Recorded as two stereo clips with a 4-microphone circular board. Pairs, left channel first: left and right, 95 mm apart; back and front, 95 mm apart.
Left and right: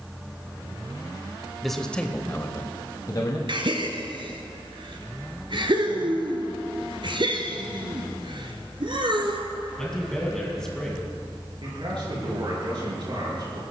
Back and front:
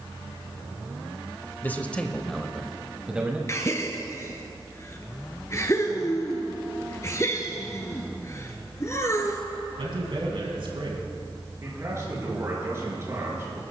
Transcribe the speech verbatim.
This was tabled, however, but there were no... I do better there. It's great. He passed the door a dozen times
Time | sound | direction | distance
1.6 | a man speaking | straight behind | 0.9 m
3.5 | a gasp | 120° right | 1.3 m
9.8 | a man speaking | 5° left | 2.5 m
11.6 | a man speaking | 60° right | 4 m